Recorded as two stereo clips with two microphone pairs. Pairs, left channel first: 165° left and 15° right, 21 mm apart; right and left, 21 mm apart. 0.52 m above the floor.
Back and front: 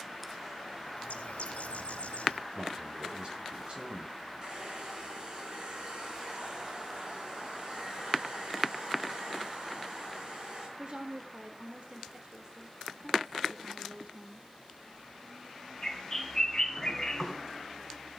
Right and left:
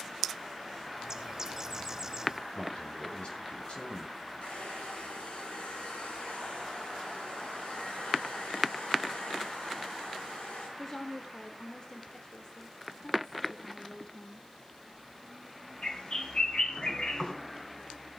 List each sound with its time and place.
1.0 s a bird: 160° left, 1.8 m
2.5 s a man speaking: 60° right, 6 m
4.4 s a hair dryer: 70° right, 4.5 m
10.8 s a woman speaking: 40° right, 1.7 m
15.8 s a bird: 130° right, 2.5 m